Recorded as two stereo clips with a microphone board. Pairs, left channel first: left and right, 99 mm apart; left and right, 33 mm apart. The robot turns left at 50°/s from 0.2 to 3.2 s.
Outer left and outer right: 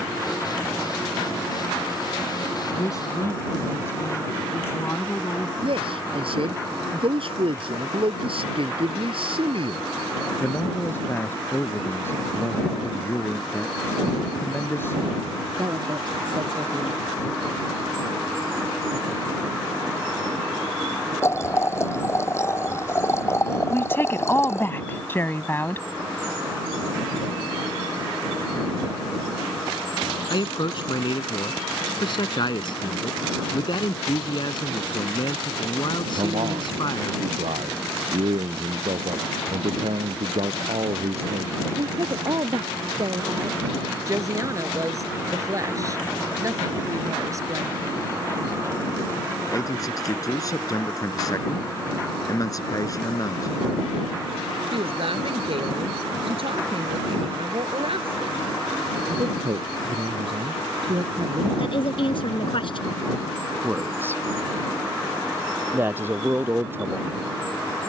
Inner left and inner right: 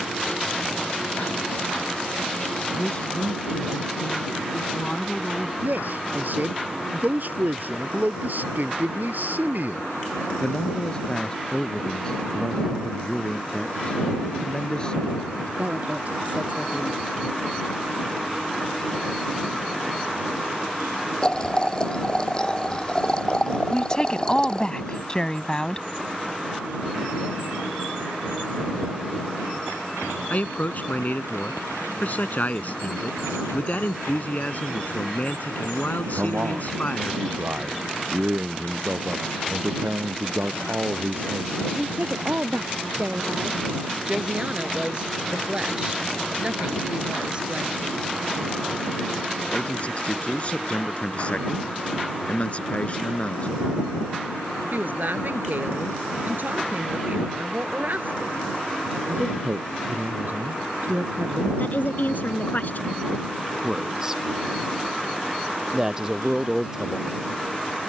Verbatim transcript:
Yeah, I said, those, for example, are distinctively simian. The novel fast forwarding the plot conjures that tremendous uh, uh, uh, uh, uh, We take it all back, Jerry vowed. I approached my native north, for such I esteemed it, with that enthusiasm which romantic and wild scenery inspired. He cried, rearing himself up and preparing to dart all his energy. We took it all back, Jerry vowed. Georgiana was the flesh. Nothing could be more resplendent. eighteen sixty-two, September twenty-second. Emancipation announced. She was laughing gaily and talking with the Honorable Oracle. Let's hope, Madame Bovary. Your President, that isn't answering the question. Words. That is a world-old trouble.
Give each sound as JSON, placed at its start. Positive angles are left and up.
{"t": 2.7, "sound": "a woman speaking", "side_deg": 40}
{"t": 5.6, "sound": "a man speaking", "side_deg": -65}
{"t": 10.4, "sound": "a man speaking", "side_deg": 25}
{"t": 15.6, "sound": "a woman speaking", "side_deg": -45}
{"t": 21.2, "sound": "boiling", "side_deg": 25}
{"t": 23.7, "sound": "a woman speaking", "side_deg": 25}
{"t": 30.3, "sound": "a man speaking", "side_deg": 55}
{"t": 36.1, "sound": "a man speaking", "side_deg": -80}
{"t": 41.8, "sound": "a woman speaking", "side_deg": -50}
{"t": 44.1, "sound": "a woman speaking", "side_deg": -35}
{"t": 49.5, "sound": "a man speaking", "side_deg": 35}
{"t": 54.7, "sound": "a woman speaking", "side_deg": -65}
{"t": 59.1, "sound": "a man speaking", "side_deg": -65}
{"t": 61.6, "sound": "a woman speaking", "side_deg": 60}
{"t": 63.6, "sound": "a man speaking", "side_deg": -20}